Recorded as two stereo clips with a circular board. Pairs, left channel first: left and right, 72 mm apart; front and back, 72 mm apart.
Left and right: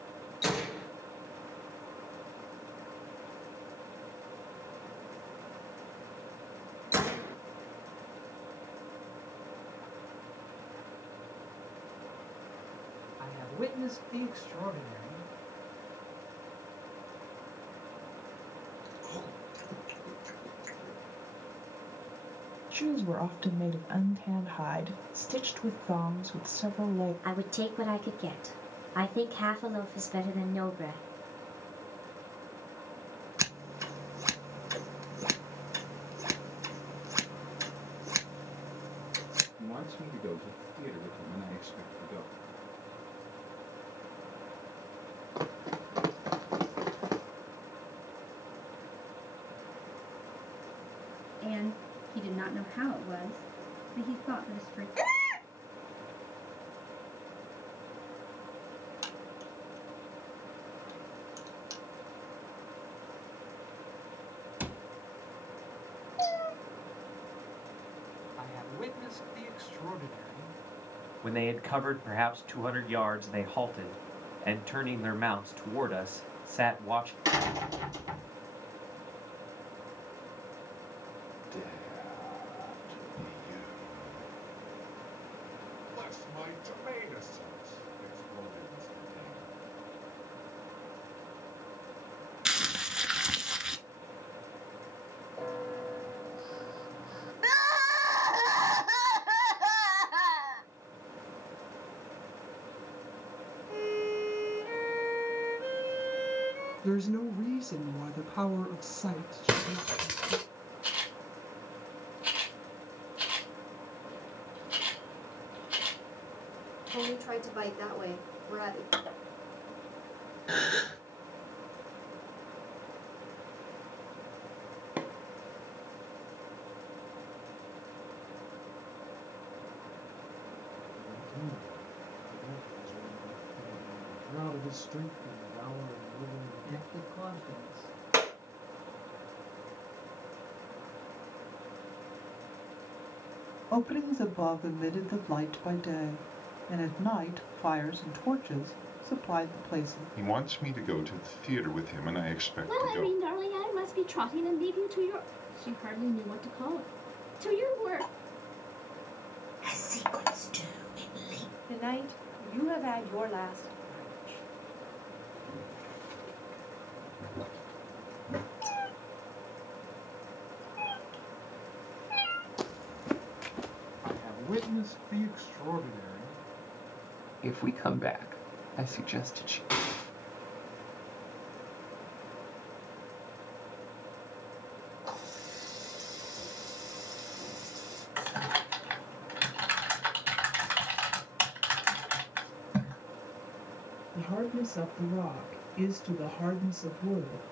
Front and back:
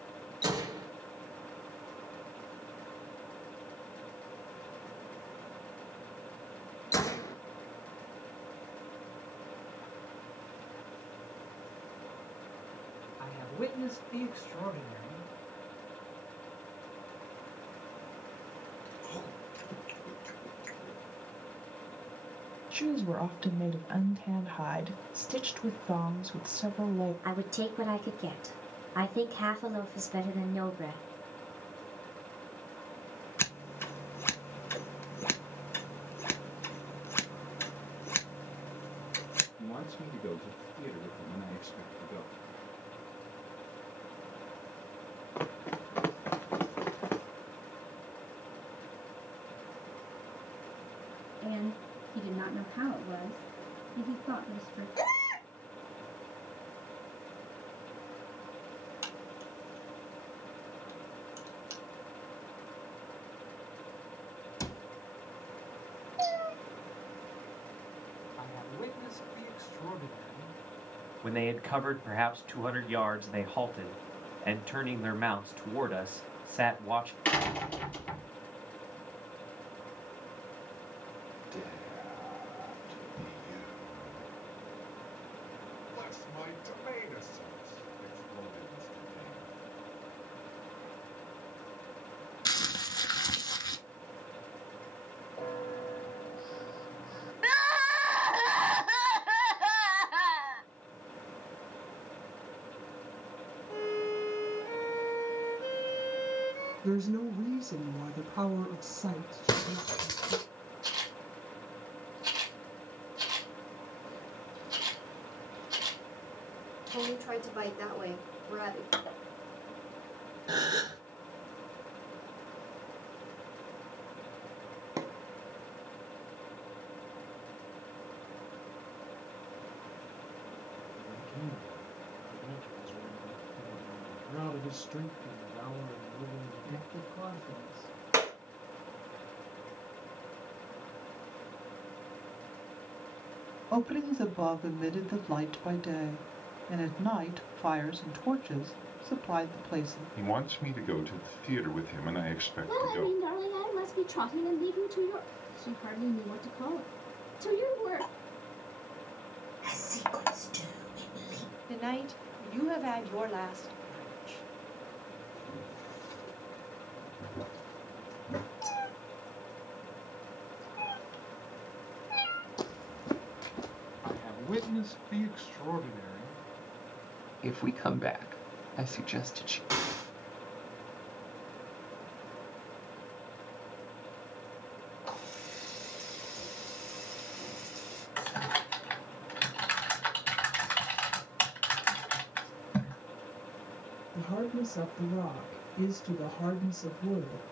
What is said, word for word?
Witnessed the extraordinary. Shoes were often made of untanned hide, stitched with thongs with several layers. I would take what I could get. I think half a loaf is better than no bread. He wants me to go to the theater with him, and I expect to go. And he did not know how it was, but he thought that his first... I have witnessed the extraordinary. When they had covered perhaps two hundred yards, they halted, and turning their mounts toward us, sat watching. My tomato sauce, exploded Mister Dane. There's no reason why the power of sight should not be. Tony tried to bite that way. Grab it. Proud of his strength and valor and living in with confidence. Openings above emitted the light by day, and at night fires and torches supplied the places. He wants me to go to the theater with him, and I expect well, to go. Well, Irene, darling, I must be trotting and leave you to your... She hardly knew what to call it. To your work. As sequels do in leap. Tonight, you have had your last lunch. I have witnessed the extraordinary. If we come back, I suggested you. The hardness of the rock is to the hardness of wood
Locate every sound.
0.4 s a gunshot: 175° right, 3 m
6.9 s a gunshot: 40° right, 1.6 m
13.2 s a man speaking: 55° right, 5.5 m
18.9 s chewing: 60° right, 3 m
22.7 s a woman speaking: 125° right, 1.6 m
27.2 s a woman speaking: 140° right, 3 m
33.4 s scissors: 50° right, 1.0 m
39.6 s a man speaking: 50° right, 2.5 m
45.4 s running footsteps: 65° right, 1.0 m; by 47.2 s 60° right, 2 m
51.4 s a woman speaking: straight behind, 4 m
55.0 s a baby crying: 10° left, 1.5 m
59.0 s a crack: 130° right, 2.5 m
64.6 s a cupboard door: 30° right, 0.8 m
66.2 s a cat meowing: 135° left, 0.9 m
68.4 s a man speaking: 5° right, 1.7 m
71.2 s a man speaking: 130° right, 1.9 m
77.2 s a door slam: 70° right, 3.5 m
81.5 s whispering: 135° left, 1.8 m
85.9 s a man speaking: 50° right, 5.5 m
92.5 s crumpling: 10° right, 1.0 m
95.4 s a bell: 10° right, 3.5 m
97.4 s crying: 115° right, 0.6 m
103.7 s a violin: 40° right, 4 m
106.8 s a woman speaking: 175° left, 2.0 m
109.5 s breaking glass: 15° right, 2.5 m
110.8 s a camera shutter: 160° right, 3 m
116.9 s a woman speaking: 135° right, 3 m
118.9 s dishes clattering: 40° right, 3.5 m
120.5 s a gasp: 170° left, 1.6 m
125.0 s a pop: 155° right, 0.5 m
131.0 s a man speaking: 95° right, 2.5 m
136.7 s a man speaking: 165° right, 3.5 m
138.1 s a clap: 135° right, 2.5 m
143.7 s a woman speaking: 120° left, 1.3 m
150.2 s a man speaking: 25° left, 1.4 m
152.7 s a woman speaking: 20° right, 4.5 m
158.0 s cutlery clinking: 45° left, 1.0 m
159.6 s whispering: 165° right, 3 m
161.7 s a woman speaking: 90° left, 1.3 m
165.3 s boiling: 35° right, 3.5 m
168.6 s a cat meowing: 35° left, 0.9 m
172.6 s footsteps: 5° left, 0.5 m; by 174.7 s 10° left, 1.7 m
174.0 s a man speaking: 75° right, 2 m
177.4 s a woman speaking: 65° left, 1.1 m
179.7 s an explosion: 155° left, 2 m
185.0 s a running tap: 70° right, 3.5 m
188.2 s typing on a keyboard: 50° right, 1.8 m
194.1 s a woman speaking: 15° right, 5 m